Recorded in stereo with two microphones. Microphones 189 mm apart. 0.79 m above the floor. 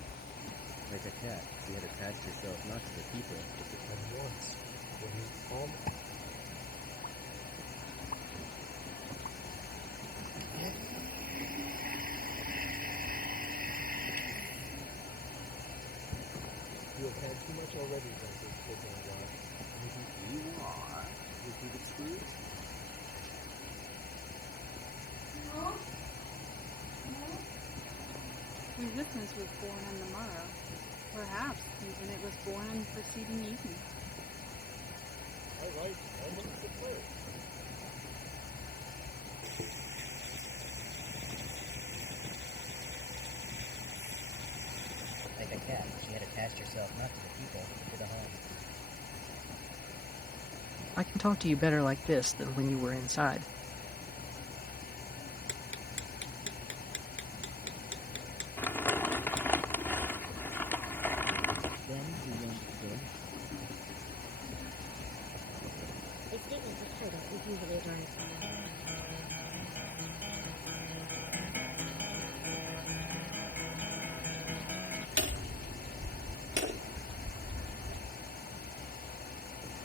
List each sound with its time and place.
0.9 s a man speaking: 15° left (ahead or behind)
3.9 s a man speaking: 40° left (ahead or behind)
5.9 s a pop: 45° left (ahead or behind)
10.4 s a blender: 50° right (ahead or behind)
17.0 s a man speaking: 40° left (ahead or behind)
20.2 s a man speaking: 20° right (ahead or behind)
25.3 s a child speaking: 25° left (ahead or behind)
28.8 s a woman speaking: 5° left (ahead or behind)
35.6 s a man speaking: 40° right (ahead or behind)
39.4 s frying: 65° right (ahead or behind)
45.4 s a man speaking: 50° right (ahead or behind)
51.0 s a man speaking: 5° left (ahead or behind)
55.5 s ticking: 75° left (ahead or behind)
58.6 s crumpling: 10° left (ahead or behind)
61.9 s a man speaking: 35° right (ahead or behind)
66.3 s a woman speaking: 80° right
68.2 s a guitar: 10° right (ahead or behind)
75.2 s hammering: 70° right (ahead or behind)